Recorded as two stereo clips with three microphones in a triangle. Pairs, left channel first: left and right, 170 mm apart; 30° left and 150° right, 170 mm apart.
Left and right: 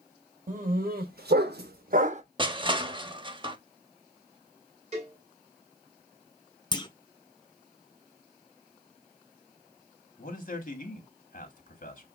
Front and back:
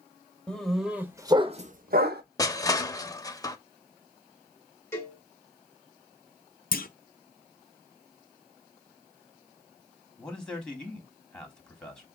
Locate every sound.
0.5 s a dog barking: 55° right, 1.1 m; by 2.2 s 140° right, 0.7 m
2.4 s crushing: 35° right, 0.6 m
4.9 s a cowbell: 45° right, 2.5 m
6.7 s a clunk: 35° left, 0.6 m
10.2 s a man speaking: 115° left, 1.6 m